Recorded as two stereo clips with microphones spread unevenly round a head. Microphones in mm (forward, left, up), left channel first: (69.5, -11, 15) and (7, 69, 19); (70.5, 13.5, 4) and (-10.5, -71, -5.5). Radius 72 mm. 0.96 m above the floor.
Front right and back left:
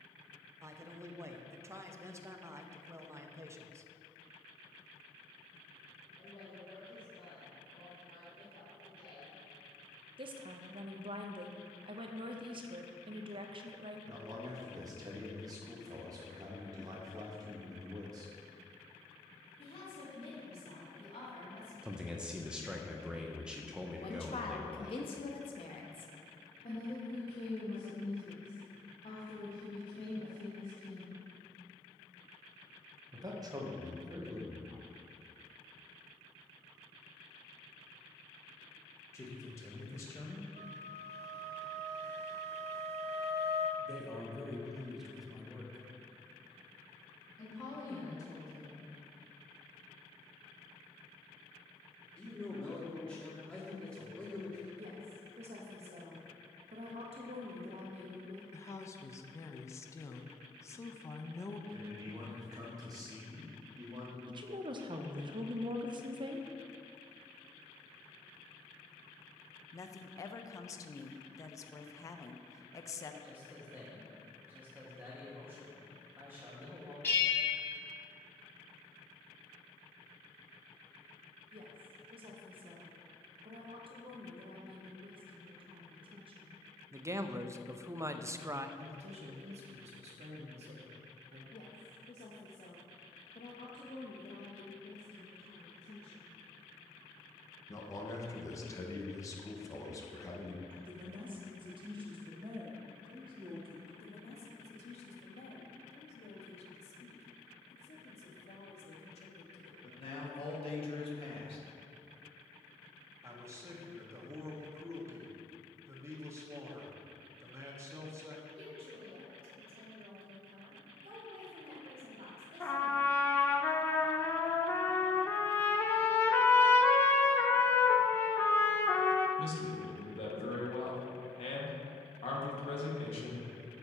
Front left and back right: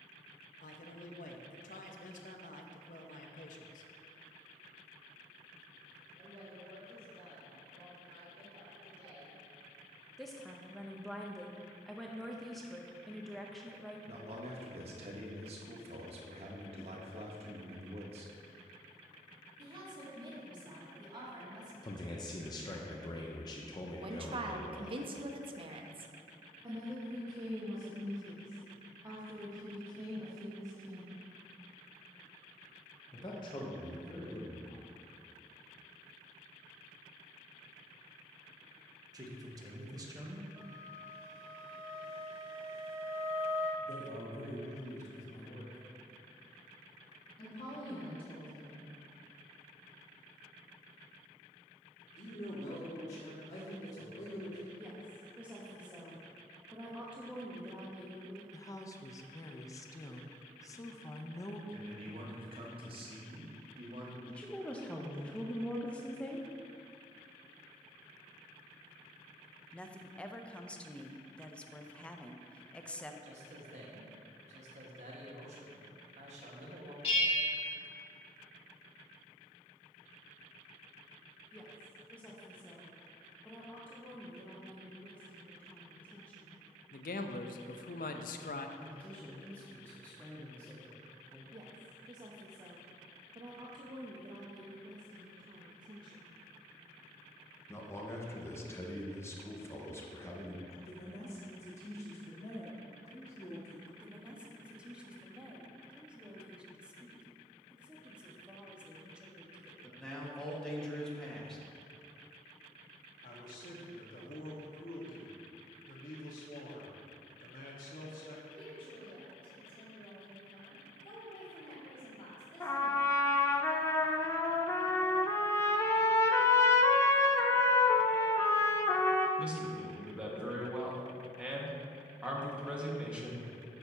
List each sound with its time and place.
0.6 s a man speaking: 65° left, 0.7 m
6.2 s a woman speaking: 100° right, 2.5 m
10.2 s a woman speaking: 140° left, 0.6 m
14.1 s a man speaking: 170° right, 1.0 m
19.6 s a woman speaking: 90° right, 2.5 m
21.8 s a man speaking: 50° left, 0.6 m
24.0 s a woman speaking: 95° right, 0.8 m
26.6 s a woman speaking: 80° right, 1.3 m
33.1 s a man speaking: 95° left, 1.1 m
39.1 s a man speaking: 100° right, 1.1 m
40.6 s a flute: 155° left, 0.6 m
43.8 s a man speaking: 40° left, 1.5 m
47.4 s a woman speaking: straight ahead, 1.7 m
52.2 s a man speaking: 25° left, 2 m
54.8 s a woman speaking: 145° left, 0.9 m
58.5 s a woman speaking: 10° right, 0.6 m
61.7 s a man speaking: 175° right, 1.1 m
64.3 s a woman speaking: 130° left, 0.6 m
69.7 s a woman speaking: 35° right, 0.5 m
73.2 s a man speaking: 160° right, 1.3 m
77.0 s a bell: 15° left, 1.7 m
81.5 s a woman speaking: 130° left, 1.2 m
86.9 s a man speaking: 65° left, 0.5 m
88.8 s a man speaking: 125° left, 1.3 m
91.5 s a woman speaking: 85° right, 0.8 m
97.7 s a man speaking: 15° right, 1.1 m
100.7 s a woman speaking: 95° left, 1.6 m
103.9 s a woman speaking: 55° right, 1.3 m
109.8 s a man speaking: 40° right, 1.5 m
113.2 s a man speaking: 65° left, 1.4 m
118.6 s a woman speaking: 105° left, 2.0 m
122.6 s a trumpet: 10° left, 0.6 m
129.4 s a man speaking: 55° right, 1.5 m